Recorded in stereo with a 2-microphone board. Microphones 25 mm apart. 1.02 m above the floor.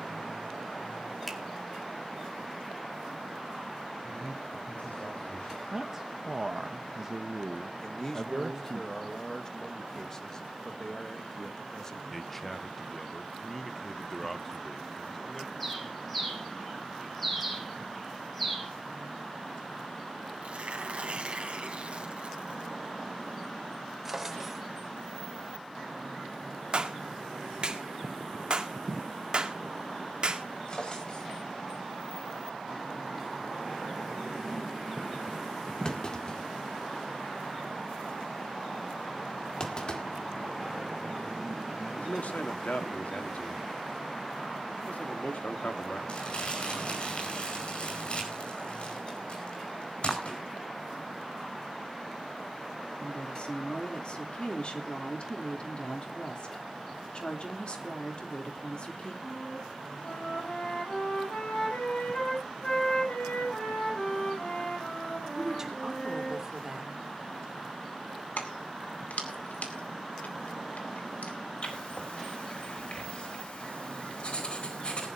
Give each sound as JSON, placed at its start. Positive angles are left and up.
{"t": 1.3, "sound": "a finger snap", "side_deg": 0, "distance_m": 2.0}
{"t": 4.0, "sound": "a man speaking", "side_deg": 85, "distance_m": 4.0}
{"t": 5.7, "sound": "a man speaking", "side_deg": -10, "distance_m": 1.0}
{"t": 7.8, "sound": "a man speaking", "side_deg": 25, "distance_m": 1.6}
{"t": 12.1, "sound": "a man speaking", "side_deg": 10, "distance_m": 0.8}
{"t": 15.6, "sound": "a bird", "side_deg": 5, "distance_m": 6.0}
{"t": 20.4, "sound": "tearing paper", "side_deg": -55, "distance_m": 3.0}
{"t": 24.1, "sound": "a drawer", "side_deg": -10, "distance_m": 1.7}
{"t": 26.7, "sound": "a clap", "side_deg": -40, "distance_m": 1.6}
{"t": 30.7, "sound": "a drawer", "side_deg": 35, "distance_m": 4.0}
{"t": 35.9, "sound": "a clunk", "side_deg": 35, "distance_m": 1.8}
{"t": 41.9, "sound": "a man speaking", "side_deg": 80, "distance_m": 1.7}
{"t": 46.1, "sound": "crumpling", "side_deg": 45, "distance_m": 5.0}
{"t": 53.0, "sound": "a woman speaking", "side_deg": 45, "distance_m": 3.0}
{"t": 59.2, "sound": "a flute", "side_deg": 60, "distance_m": 8.0}
{"t": 65.4, "sound": "a woman speaking", "side_deg": -20, "distance_m": 3.0}
{"t": 68.4, "sound": "keys jangling", "side_deg": 90, "distance_m": 2.0}
{"t": 71.6, "sound": "writing", "side_deg": 50, "distance_m": 4.0}